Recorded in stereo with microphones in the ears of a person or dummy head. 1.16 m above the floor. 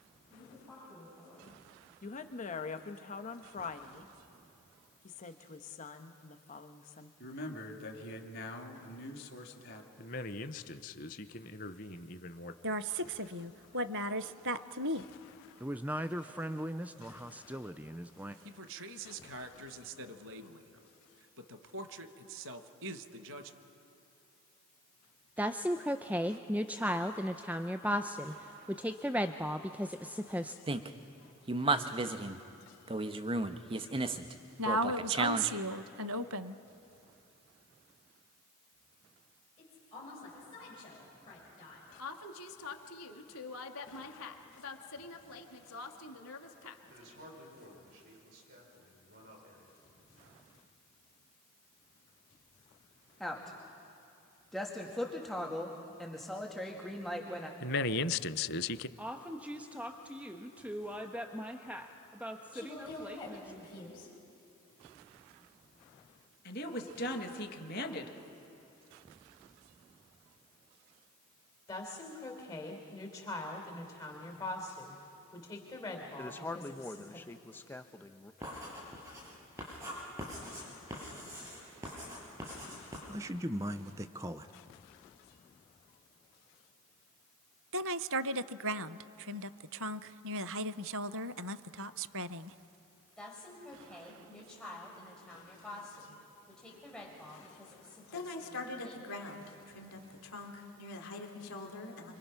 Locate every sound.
0.3 s a woman speaking: 15° left (ahead or behind), 8.5 m
2.0 s a woman speaking: 35° left (ahead or behind), 1.3 m
7.2 s a man speaking: 55° left (ahead or behind), 2 m
10.0 s a man speaking: 45° left (ahead or behind), 0.8 m
12.6 s a woman speaking: 55° right (ahead or behind), 0.6 m
15.6 s a man speaking: 10° right (ahead or behind), 0.7 m
18.4 s a man speaking: 65° right (ahead or behind), 1.2 m
25.4 s a woman speaking: 10° right (ahead or behind), 0.6 m
30.7 s a man speaking: 25° right (ahead or behind), 1.0 m
34.6 s a woman speaking: 80° right, 0.7 m
39.6 s a woman speaking: 30° left (ahead or behind), 6.5 m
42.0 s a woman speaking: 85° left, 1.8 m
46.9 s a man speaking: 55° right (ahead or behind), 5.5 m
53.2 s a woman speaking: centre (ahead or behind), 2.5 m
57.6 s a man speaking: 55° left (ahead or behind), 0.6 m
59.0 s a woman speaking: 5° right (ahead or behind), 1.3 m
62.5 s a woman speaking: 25° left (ahead or behind), 7 m
66.5 s a woman speaking: 50° left (ahead or behind), 2.0 m
71.7 s a woman speaking: 15° left (ahead or behind), 3.5 m
76.2 s a man speaking: 10° left (ahead or behind), 0.9 m
78.4 s writing: 15° right (ahead or behind), 5.5 m
83.1 s a man speaking: 15° right (ahead or behind), 0.8 m
87.7 s a woman speaking: 70° right (ahead or behind), 0.5 m
93.2 s a woman speaking: 5° left (ahead or behind), 6 m
98.1 s a woman speaking: 75° left (ahead or behind), 2.5 m